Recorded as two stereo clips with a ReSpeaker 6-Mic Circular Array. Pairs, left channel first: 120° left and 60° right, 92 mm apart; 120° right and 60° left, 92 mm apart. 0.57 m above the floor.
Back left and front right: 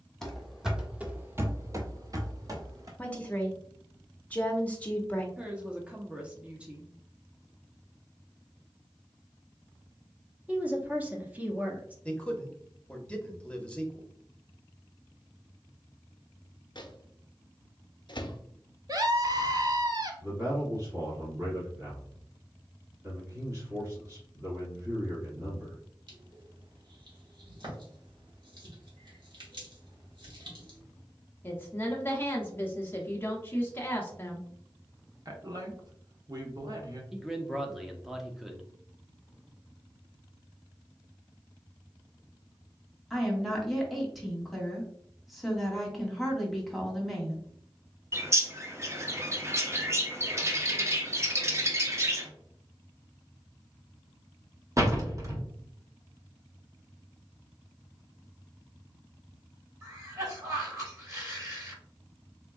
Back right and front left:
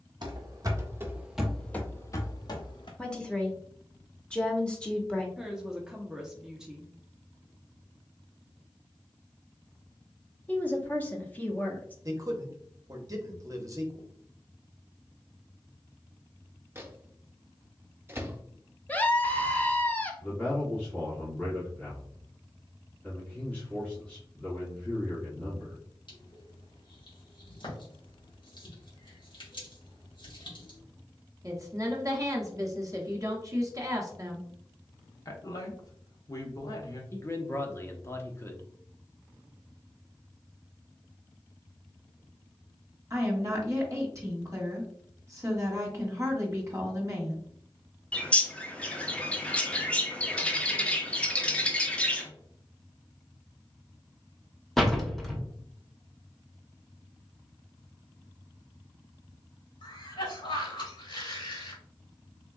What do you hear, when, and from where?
0.2 s running footsteps: 30° left, 1.0 m; by 2.9 s 105° right, 1.0 m
3.0 s a woman speaking: 175° left, 0.8 m
5.4 s a woman speaking: 10° right, 0.6 m
10.5 s a woman speaking: 95° right, 0.8 m
12.1 s a man speaking: 50° left, 0.7 m
16.8 s a microwave: 115° left, 0.6 m
18.9 s a scream: 55° right, 0.8 m
20.2 s a man speaking: 55° right, 1.4 m
26.1 s crushing: 90° right, 1.5 m
31.4 s a woman speaking: 70° left, 1.0 m
35.2 s a woman speaking: 85° right, 1.0 m
37.1 s a man speaking: 145° right, 0.6 m
43.1 s a woman speaking: 30° left, 1.2 m
48.1 s a bird: 55° right, 0.6 m
54.8 s a door slam: 30° right, 0.9 m
59.8 s a cough: 110° right, 2 m